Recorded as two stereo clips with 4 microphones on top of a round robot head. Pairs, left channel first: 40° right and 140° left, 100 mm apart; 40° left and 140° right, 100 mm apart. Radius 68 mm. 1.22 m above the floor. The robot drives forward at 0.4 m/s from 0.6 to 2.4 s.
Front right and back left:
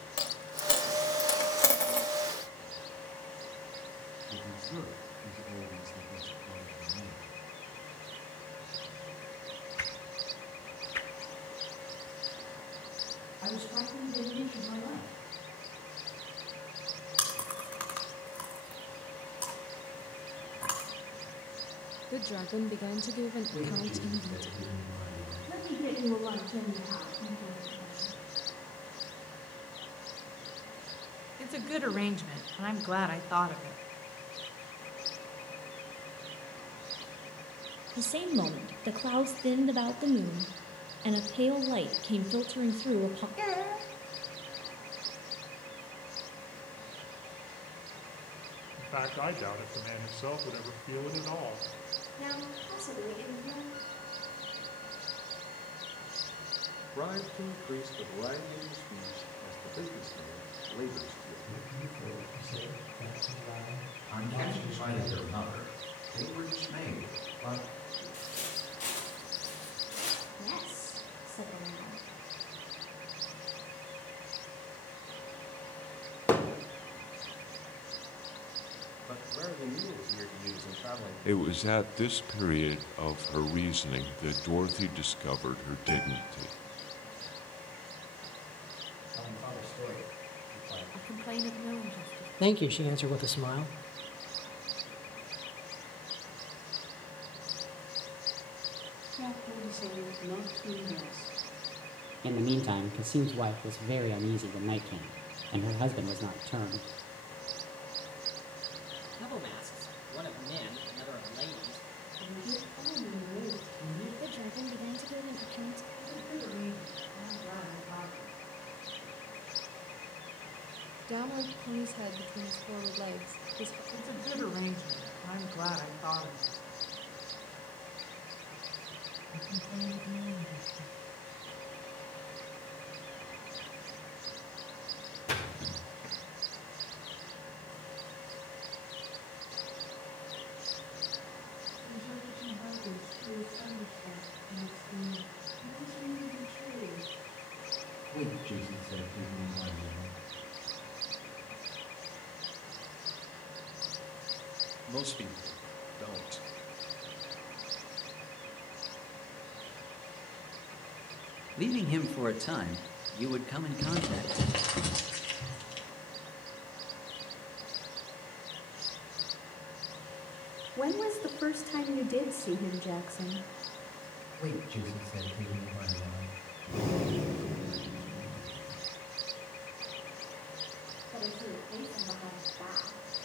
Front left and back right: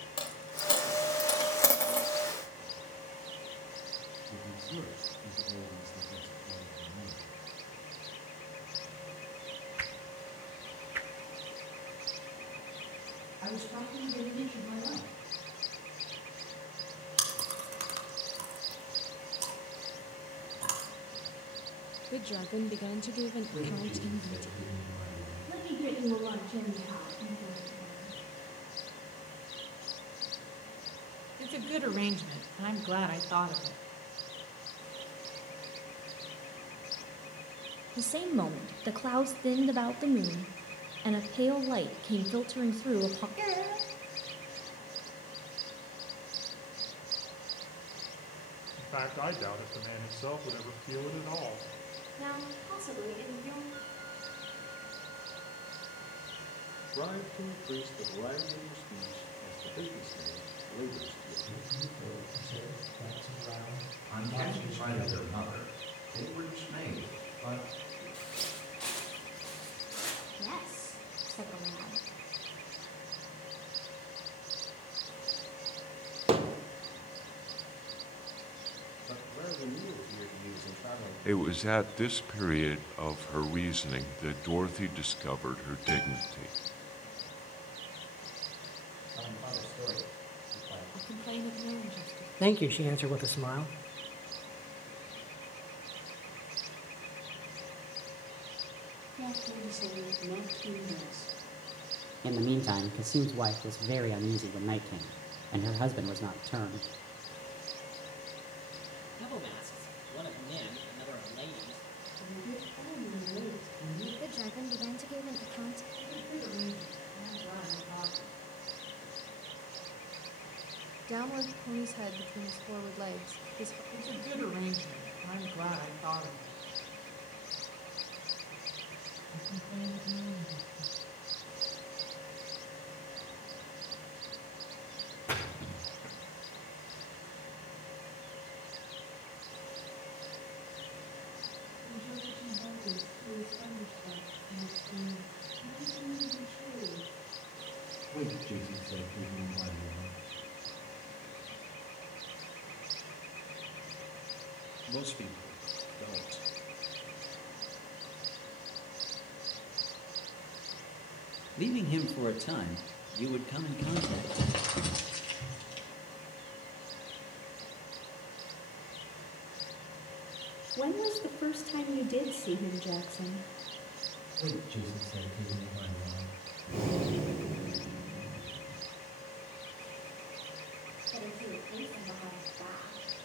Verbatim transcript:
I was properly dedicated my life. The dragon began to give an account in detail. Let me get you a line anyhow. It's a good arrangement, and I'm glad I thought of it. The same moment, the clouds thinned about the moon, and a pale light came filtering through upon... In fact, I doubt if the man himself would ever feel it at all. Now, possibly, you know... Rise to increase the variety of your speech as the businessman labors to it. On catching sight of their mother, they were dismayed, but... Yes, said the man. But where are the mules you're using traveling? It was at this period of her reasoning that Dorothy discovered her dignity. I complain of no injustice. Thank you, she answered with a smile. In the meantime, Cassim's wife was very uneasy when night came, and her husband was not returned. Double masks, one of men, another of ladies. The dragon began to give an account. Down went the pony's head between his forward legs. His it's a good arrangement. I'm glad I thought of it. Wait, Jason said, give me my name. Most people don't. Leaving him for a time, you would come in contact. When was the first time you did see him, Jackson? Wait, Jason said, give me my name. But if you were placed on the back.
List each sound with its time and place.
0.2 s a dropped coin: straight ahead, 0.9 m
4.3 s a man speaking: 125° right, 3 m
9.8 s a whoosh: 85° right, 0.6 m
13.4 s a man speaking: 80° right, 9 m
17.2 s chewing: 120° right, 2 m
22.1 s a woman speaking: 15° left, 0.6 m
23.5 s a man speaking: 70° right, 8.5 m
25.5 s a woman speaking: 100° right, 2.5 m
31.4 s a woman speaking: 135° right, 1.2 m
38.0 s a woman speaking: 165° left, 1.0 m
43.4 s a child speaking: 125° right, 1.1 m
48.8 s a man speaking: 5° right, 1.5 m
52.2 s a woman speaking: 65° right, 4.5 m
53.7 s a flute: 80° right, 1.6 m
57.0 s a man speaking: 5° left, 2 m
61.5 s a man speaking: 65° right, 8 m
64.1 s a man speaking: 90° right, 8 m
68.1 s footsteps: 40° right, 2.5 m; by 70.3 s 45° right, 4 m
70.4 s a woman speaking: 40° right, 1.6 m
76.3 s hammering: 115° right, 1.2 m
79.1 s a man speaking: 40° left, 2 m
81.2 s a man speaking: 40° right, 0.5 m
85.9 s a guitar: straight behind, 1.5 m
89.2 s a man speaking: 70° right, 7 m
90.9 s a woman speaking: 30° left, 0.9 m
92.4 s a man speaking: 25° right, 0.8 m
99.2 s a woman speaking: 120° right, 2 m
102.2 s a man speaking: 170° left, 0.6 m
109.2 s a man speaking: 10° left, 2 m
112.2 s a woman speaking: 5° right, 3 m
114.2 s a woman speaking: 135° left, 0.9 m
116.0 s a woman speaking: 115° right, 5 m
121.1 s a woman speaking: 175° left, 0.8 m
123.9 s a woman speaking: 100° right, 1.8 m
129.3 s a woman speaking: 95° right, 8.5 m
135.3 s a splash: 30° right, 4 m
141.8 s a woman speaking: 90° right, 7 m
148.1 s a man speaking: 30° right, 3 m
154.9 s a man speaking: 50° left, 1.4 m
161.6 s a man speaking: 45° left, 1.2 m
163.8 s crumpling: 5° right, 2.5 m
170.8 s a woman speaking: 25° left, 1.3 m
174.4 s a man speaking: 115° right, 4 m
176.7 s breathing: 100° right, 7 m
181.1 s a woman speaking: 115° right, 3 m